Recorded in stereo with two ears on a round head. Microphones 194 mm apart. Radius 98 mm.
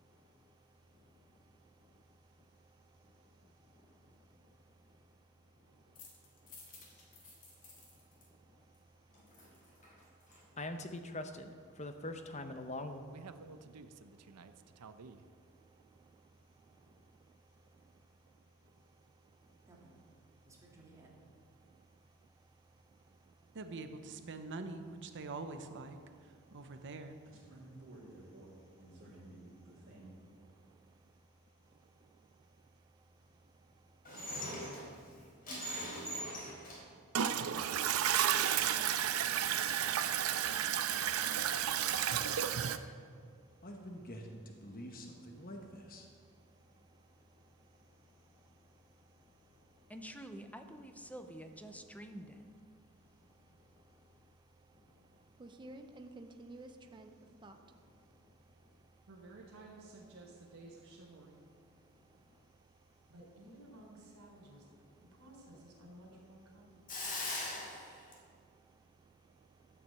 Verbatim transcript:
I am to be trusted for the first time in a long while. We have little to do, said the two knights, to tell thee. They'll be able to spend money, which they always like, over there. I've been getting to believe something like this. And truly, I believe Sylvia just dreamed it. Coherent and continuous trend of thought. Her Veritatis suggests the days of chivalry. But even among savages, the processes are much more complex.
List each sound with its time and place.
6.0 s keys jangling: 45° left (ahead or behind), 1.9 m; by 10.4 s 40° left (ahead or behind), 5 m
10.6 s a man speaking: 30° left (ahead or behind), 0.7 m
13.1 s a man speaking: 80° right, 0.7 m
19.7 s a woman speaking: 15° right (ahead or behind), 2.5 m
23.6 s a woman speaking: 60° right (ahead or behind), 0.9 m
27.2 s a man speaking: 65° right (ahead or behind), 3 m
34.0 s dishes clattering: 45° left (ahead or behind), 4 m
37.1 s a toilet flushing: 70° right (ahead or behind), 0.6 m
43.6 s a man speaking: 40° left (ahead or behind), 1.1 m
49.9 s a woman speaking: 5° left (ahead or behind), 0.8 m
55.4 s a woman speaking: 20° right (ahead or behind), 0.7 m
59.1 s a woman speaking: 70° right (ahead or behind), 1.3 m
63.1 s a woman speaking: 85° right, 3.5 m
66.9 s a hiss: 40° left (ahead or behind), 2 m